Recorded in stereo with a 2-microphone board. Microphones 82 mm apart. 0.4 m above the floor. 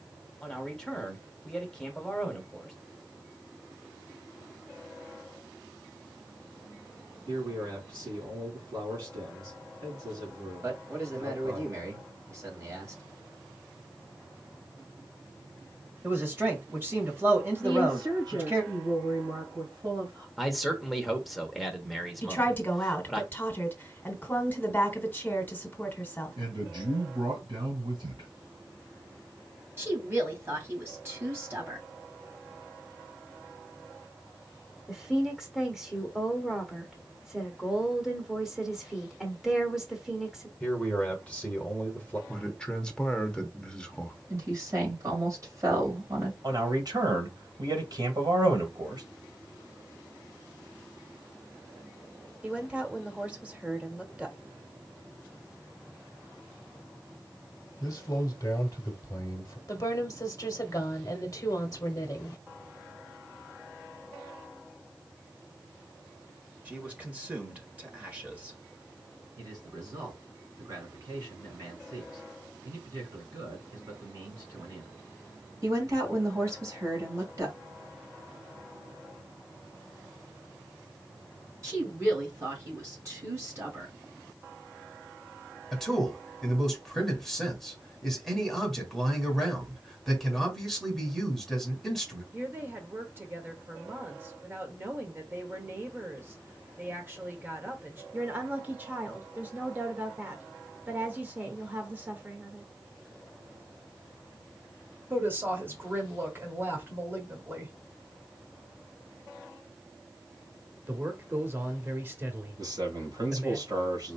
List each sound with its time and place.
0.4 s a man speaking: 10° left (ahead or behind), 1.2 m
7.3 s a man speaking: 40° right (ahead or behind), 3 m
10.6 s a man speaking: 40° right (ahead or behind), 2.5 m
16.0 s a man speaking: 30° right (ahead or behind), 1.7 m
17.6 s a woman speaking: 60° right (ahead or behind), 2.5 m
20.4 s a man speaking: centre (ahead or behind), 1.0 m
22.2 s a woman speaking: 25° left (ahead or behind), 1.1 m
26.4 s a man speaking: 65° right (ahead or behind), 2.5 m
29.8 s a woman speaking: 30° right (ahead or behind), 2.5 m
34.9 s a woman speaking: 5° right (ahead or behind), 1.4 m
40.6 s a man speaking: 15° left (ahead or behind), 0.9 m
42.3 s a man speaking: 10° left (ahead or behind), 0.8 m
44.3 s a woman speaking: 40° right (ahead or behind), 2.5 m
46.4 s a man speaking: 60° right (ahead or behind), 1.8 m
52.4 s a woman speaking: 15° right (ahead or behind), 1.2 m
57.8 s a man speaking: 40° left (ahead or behind), 1.3 m
59.7 s a woman speaking: 40° left (ahead or behind), 1.3 m
66.7 s a man speaking: 20° right (ahead or behind), 1.8 m
69.4 s a man speaking: 45° right (ahead or behind), 3.5 m
75.6 s a woman speaking: 40° right (ahead or behind), 2.5 m
81.6 s a woman speaking: 40° right (ahead or behind), 3 m
85.7 s a man speaking: 5° left (ahead or behind), 1.9 m
92.3 s a woman speaking: 30° right (ahead or behind), 1.3 m
98.1 s a woman speaking: 20° right (ahead or behind), 0.9 m
105.1 s a woman speaking: 30° right (ahead or behind), 1.5 m
110.9 s a man speaking: 30° right (ahead or behind), 1.1 m
112.6 s a man speaking: 50° right (ahead or behind), 2.5 m